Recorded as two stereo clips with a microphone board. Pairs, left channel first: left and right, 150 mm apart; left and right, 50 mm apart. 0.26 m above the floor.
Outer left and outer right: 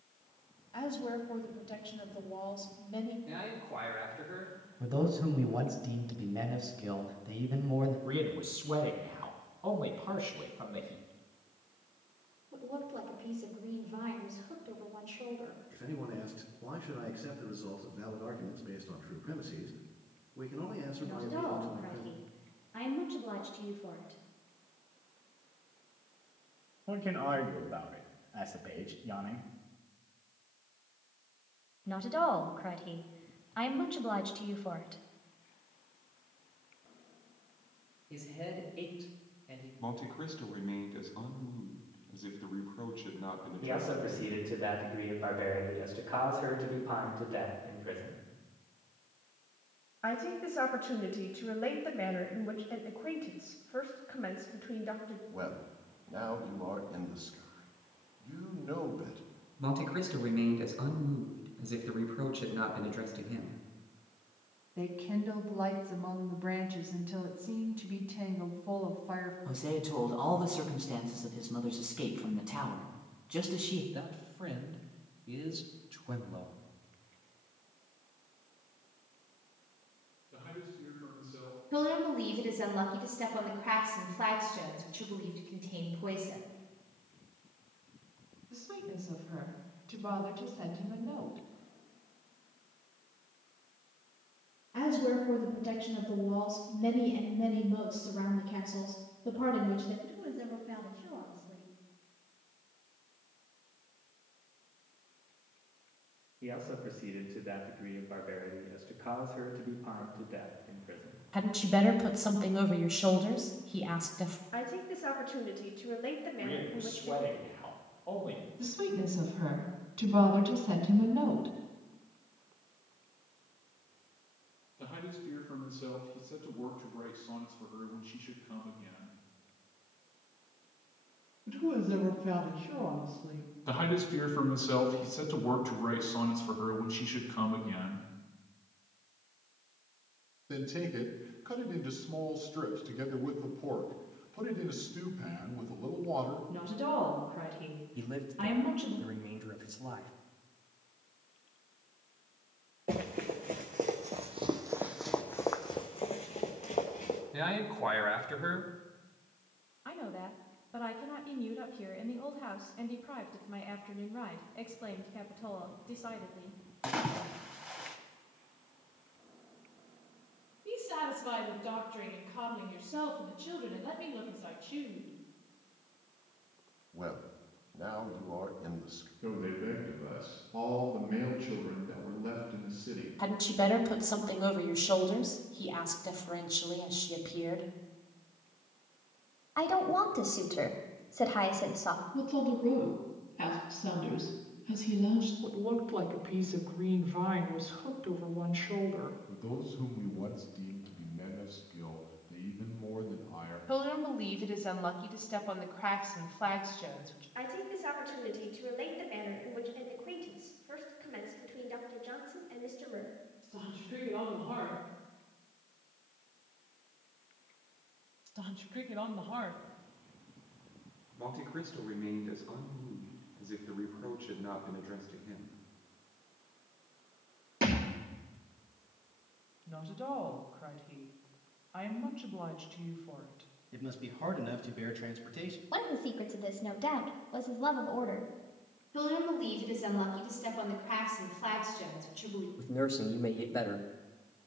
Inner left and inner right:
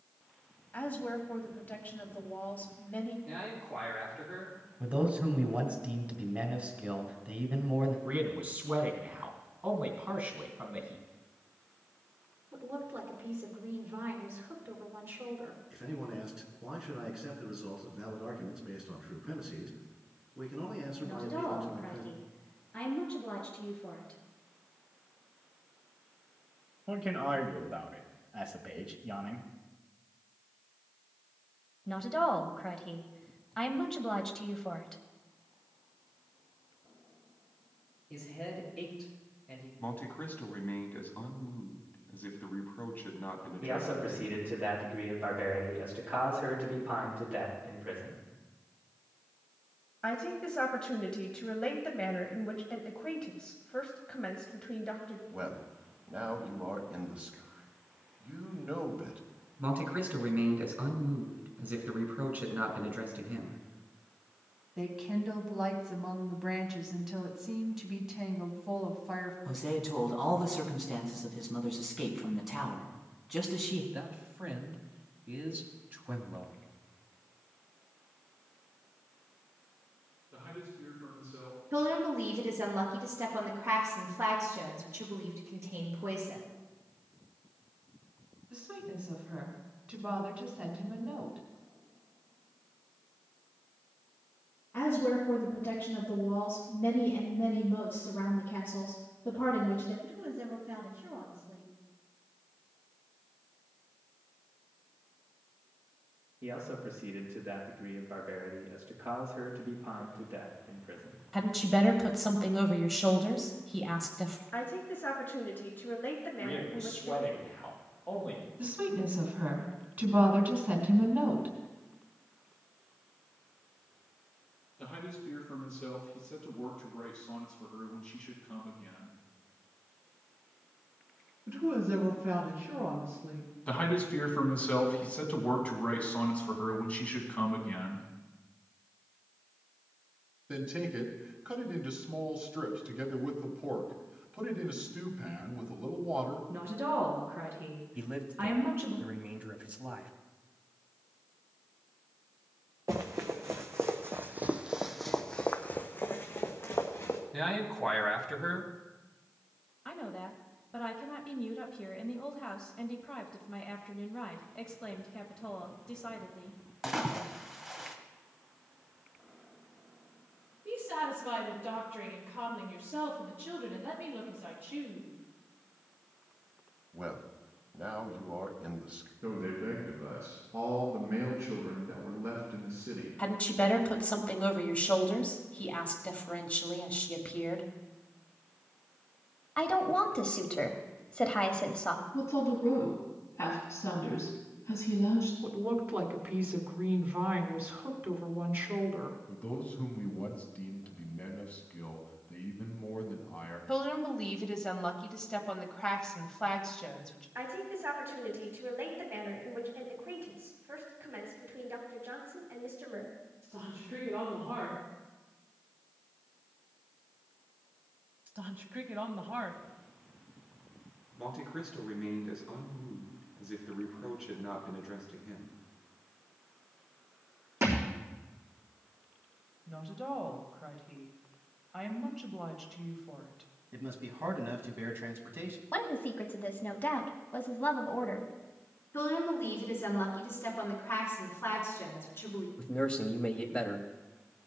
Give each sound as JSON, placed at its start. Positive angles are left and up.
{"t": 0.7, "sound": "a woman speaking", "side_deg": 35, "distance_m": 1.6}
{"t": 3.2, "sound": "a man speaking", "side_deg": -10, "distance_m": 6.0}
{"t": 4.8, "sound": "a man speaking", "side_deg": -25, "distance_m": 1.8}
{"t": 8.1, "sound": "a man speaking", "side_deg": -35, "distance_m": 2.5}
{"t": 12.5, "sound": "a woman speaking", "side_deg": -55, "distance_m": 3.0}
{"t": 15.7, "sound": "a man speaking", "side_deg": -15, "distance_m": 3.0}
{"t": 21.0, "sound": "a woman speaking", "side_deg": 15, "distance_m": 4.0}
{"t": 26.9, "sound": "a man speaking", "side_deg": -25, "distance_m": 1.1}
{"t": 31.9, "sound": "a woman speaking", "side_deg": 5, "distance_m": 1.1}
{"t": 38.1, "sound": "a man speaking", "side_deg": -5, "distance_m": 6.0}
{"t": 39.8, "sound": "a man speaking", "side_deg": 35, "distance_m": 1.8}
{"t": 43.6, "sound": "a man speaking", "side_deg": -35, "distance_m": 6.5}
{"t": 50.0, "sound": "a woman speaking", "side_deg": 15, "distance_m": 1.1}
{"t": 55.3, "sound": "a man speaking", "side_deg": -30, "distance_m": 1.6}
{"t": 59.6, "sound": "a man speaking", "side_deg": -40, "distance_m": 2.0}
{"t": 64.8, "sound": "a woman speaking", "side_deg": -10, "distance_m": 1.4}
{"t": 69.5, "sound": "a man speaking", "side_deg": -5, "distance_m": 2.5}
{"t": 73.9, "sound": "a man speaking", "side_deg": -40, "distance_m": 1.5}
{"t": 80.3, "sound": "a man speaking", "side_deg": -65, "distance_m": 5.0}
{"t": 81.7, "sound": "a woman speaking", "side_deg": -75, "distance_m": 3.5}
{"t": 88.5, "sound": "a woman speaking", "side_deg": -25, "distance_m": 1.6}
{"t": 94.7, "sound": "a woman speaking", "side_deg": 35, "distance_m": 3.0}
{"t": 100.0, "sound": "a woman speaking", "side_deg": -75, "distance_m": 4.0}
{"t": 106.4, "sound": "a man speaking", "side_deg": -75, "distance_m": 4.0}
{"t": 111.3, "sound": "a woman speaking", "side_deg": 0, "distance_m": 1.0}
{"t": 114.5, "sound": "a woman speaking", "side_deg": 35, "distance_m": 3.5}
{"t": 116.4, "sound": "a man speaking", "side_deg": 10, "distance_m": 5.5}
{"t": 118.6, "sound": "a woman speaking", "side_deg": -40, "distance_m": 3.0}
{"t": 124.8, "sound": "a man speaking", "side_deg": 15, "distance_m": 5.0}
{"t": 131.5, "sound": "a woman speaking", "side_deg": -55, "distance_m": 3.5}
{"t": 133.7, "sound": "a man speaking", "side_deg": 25, "distance_m": 2.5}
{"t": 140.5, "sound": "a man speaking", "side_deg": -25, "distance_m": 1.7}
{"t": 146.5, "sound": "a woman speaking", "side_deg": -55, "distance_m": 3.5}
{"t": 147.9, "sound": "a man speaking", "side_deg": -30, "distance_m": 1.2}
{"t": 152.9, "sound": "running footsteps", "side_deg": -75, "distance_m": 1.6}
{"t": 157.3, "sound": "a man speaking", "side_deg": -5, "distance_m": 1.8}
{"t": 159.8, "sound": "a woman speaking", "side_deg": 15, "distance_m": 1.1}
{"t": 166.8, "sound": "a splash", "side_deg": -10, "distance_m": 1.6}
{"t": 170.7, "sound": "a woman speaking", "side_deg": -45, "distance_m": 5.0}
{"t": 176.9, "sound": "a man speaking", "side_deg": -30, "distance_m": 1.3}
{"t": 179.2, "sound": "a man speaking", "side_deg": -70, "distance_m": 3.0}
{"t": 183.2, "sound": "a woman speaking", "side_deg": 25, "distance_m": 1.4}
{"t": 189.6, "sound": "a woman speaking", "side_deg": 20, "distance_m": 1.1}
{"t": 192.1, "sound": "a woman speaking", "side_deg": 65, "distance_m": 4.0}
{"t": 195.4, "sound": "a woman speaking", "side_deg": -45, "distance_m": 1.8}
{"t": 199.3, "sound": "a man speaking", "side_deg": 25, "distance_m": 2.0}
{"t": 203.7, "sound": "a woman speaking", "side_deg": 10, "distance_m": 1.4}
{"t": 207.3, "sound": "a woman speaking", "side_deg": -55, "distance_m": 4.0}
{"t": 213.4, "sound": "a woman speaking", "side_deg": -60, "distance_m": 6.5}
{"t": 218.3, "sound": "a woman speaking", "side_deg": -40, "distance_m": 1.1}
{"t": 221.2, "sound": "a man speaking", "side_deg": -15, "distance_m": 3.0}
{"t": 227.6, "sound": "a thud", "side_deg": -75, "distance_m": 3.5}
{"t": 229.7, "sound": "a woman speaking", "side_deg": -5, "distance_m": 1.2}
{"t": 233.7, "sound": "a man speaking", "side_deg": -50, "distance_m": 1.5}
{"t": 235.7, "sound": "a woman speaking", "side_deg": 35, "distance_m": 1.4}
{"t": 238.9, "sound": "a woman speaking", "side_deg": 50, "distance_m": 3.5}
{"t": 242.6, "sound": "a man speaking", "side_deg": 20, "distance_m": 0.9}